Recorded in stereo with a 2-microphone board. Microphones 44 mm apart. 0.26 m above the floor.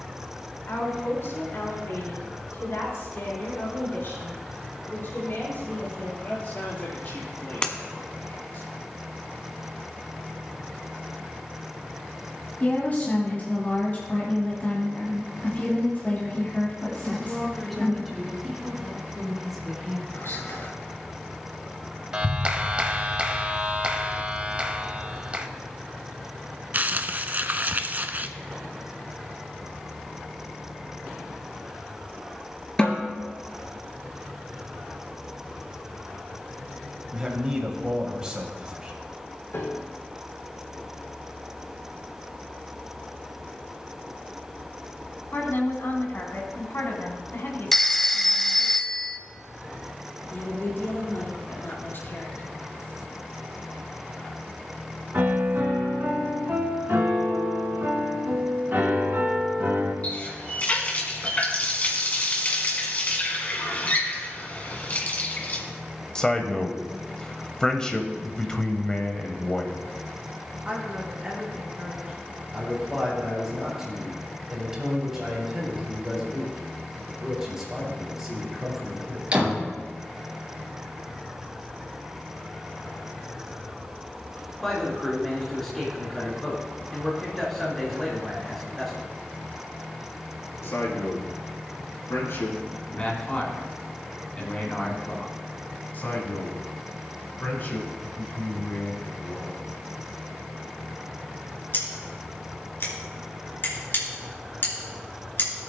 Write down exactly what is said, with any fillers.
Our hopes were elevated to that standard of ambition which demands unity. That sounds like a cheap place. Pierre was shown into the large, brightly lit dining room. A few minutes later he heard footsteps. After all, there's nothing to it. People have homes, they can't. We have need of all our self-possession. Part of them was on the carpet, and part of them, the heaviest. We have a good deal of money, but not much character. Side note, friendship between man and wife. I remember everything, Colonel. I replied that I was not to read, in the tone which I intended to be resolute, which, in spite of it, seemed comforting to her. Five of the crew managed to escape from the cutter's boat, and were picked up some days later by a passing vessel. Side note, friendship. Matt Fire and Reynard Clark. Side note, friendship between man and wife.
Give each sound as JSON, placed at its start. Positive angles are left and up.
{"t": 0.7, "sound": "a woman speaking", "side_deg": 65, "distance_m": 3.5}
{"t": 6.2, "sound": "a man speaking", "side_deg": 35, "distance_m": 4.0}
{"t": 7.6, "sound": "breaking glass", "side_deg": 25, "distance_m": 1.1}
{"t": 12.6, "sound": "a woman speaking", "side_deg": 40, "distance_m": 2.0}
{"t": 17.0, "sound": "a woman speaking", "side_deg": 0, "distance_m": 3.5}
{"t": 18.4, "sound": "a woman speaking", "side_deg": -5, "distance_m": 3.0}
{"t": 20.1, "sound": "whispering", "side_deg": 65, "distance_m": 4.0}
{"t": 22.1, "sound": "a clap", "side_deg": -25, "distance_m": 0.8}
{"t": 26.7, "sound": "crumpling", "side_deg": -45, "distance_m": 0.5}
{"t": 32.8, "sound": "a snare drum", "side_deg": 20, "distance_m": 3.0}
{"t": 37.1, "sound": "a man speaking", "side_deg": -20, "distance_m": 1.1}
{"t": 39.5, "sound": "a piano", "side_deg": 85, "distance_m": 4.5}
{"t": 45.3, "sound": "a woman speaking", "side_deg": 55, "distance_m": 2.5}
{"t": 47.7, "sound": "a phone ringing", "side_deg": 5, "distance_m": 0.6}
{"t": 50.3, "sound": "a woman speaking", "side_deg": 60, "distance_m": 3.0}
{"t": 55.1, "sound": "a piano", "side_deg": -60, "distance_m": 2.5}
{"t": 60.0, "sound": "a running tap", "side_deg": 35, "distance_m": 1.7}
{"t": 66.2, "sound": "a man speaking", "side_deg": 20, "distance_m": 1.0}
{"t": 70.7, "sound": "a woman speaking", "side_deg": -20, "distance_m": 3.0}
{"t": 72.5, "sound": "a man speaking", "side_deg": -10, "distance_m": 5.5}
{"t": 79.3, "sound": "a door slam", "side_deg": -25, "distance_m": 3.5}
{"t": 84.6, "sound": "a man speaking", "side_deg": 5, "distance_m": 3.5}
{"t": 90.6, "sound": "a man speaking", "side_deg": 75, "distance_m": 4.0}
{"t": 92.9, "sound": "a man speaking", "side_deg": 30, "distance_m": 2.5}
{"t": 95.9, "sound": "a man speaking", "side_deg": 55, "distance_m": 4.0}
{"t": 101.7, "sound": "scissors", "side_deg": 55, "distance_m": 3.5}